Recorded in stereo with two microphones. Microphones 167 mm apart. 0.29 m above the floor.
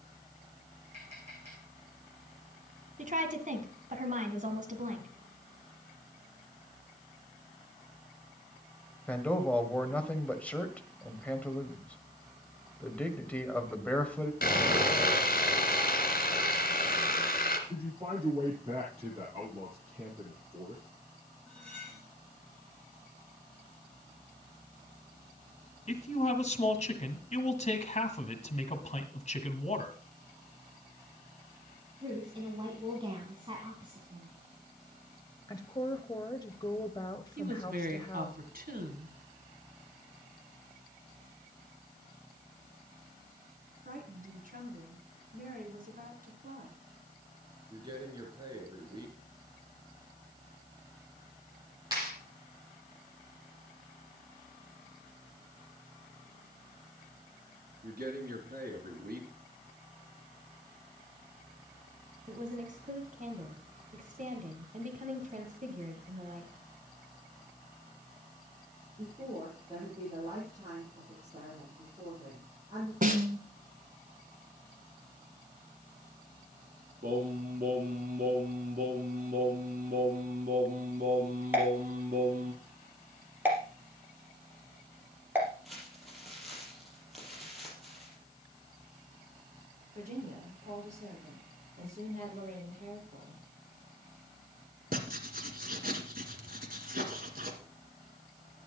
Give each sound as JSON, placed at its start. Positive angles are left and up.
{"t": 0.9, "sound": "tapping", "side_deg": -40, "distance_m": 8.0}
{"t": 3.0, "sound": "a woman speaking", "side_deg": -50, "distance_m": 2.5}
{"t": 9.1, "sound": "a man speaking", "side_deg": 10, "distance_m": 1.6}
{"t": 14.4, "sound": "sawing", "side_deg": 60, "distance_m": 2.5}
{"t": 17.7, "sound": "a man speaking", "side_deg": -30, "distance_m": 9.0}
{"t": 21.5, "sound": "cutlery clinking", "side_deg": 5, "distance_m": 7.0}
{"t": 25.9, "sound": "a man speaking", "side_deg": 45, "distance_m": 1.8}
{"t": 32.0, "sound": "a woman speaking", "side_deg": -30, "distance_m": 2.5}
{"t": 35.5, "sound": "a woman speaking", "side_deg": 25, "distance_m": 1.0}
{"t": 37.4, "sound": "a woman speaking", "side_deg": -65, "distance_m": 2.0}
{"t": 43.9, "sound": "a woman speaking", "side_deg": -55, "distance_m": 3.0}
{"t": 47.7, "sound": "a man speaking", "side_deg": -25, "distance_m": 5.0}
{"t": 51.9, "sound": "a clap", "side_deg": -20, "distance_m": 8.5}
{"t": 57.8, "sound": "a man speaking", "side_deg": -65, "distance_m": 3.0}
{"t": 62.3, "sound": "a woman speaking", "side_deg": -50, "distance_m": 1.8}
{"t": 69.0, "sound": "a woman speaking", "side_deg": -25, "distance_m": 6.5}
{"t": 73.0, "sound": "a snare drum", "side_deg": -55, "distance_m": 1.5}
{"t": 77.0, "sound": "singing", "side_deg": -65, "distance_m": 2.0}
{"t": 81.5, "sound": "a pop", "side_deg": -10, "distance_m": 3.0}
{"t": 85.7, "sound": "crumpling", "side_deg": 0, "distance_m": 5.0}
{"t": 90.0, "sound": "a woman speaking", "side_deg": -45, "distance_m": 5.5}
{"t": 94.9, "sound": "writing", "side_deg": -65, "distance_m": 1.7}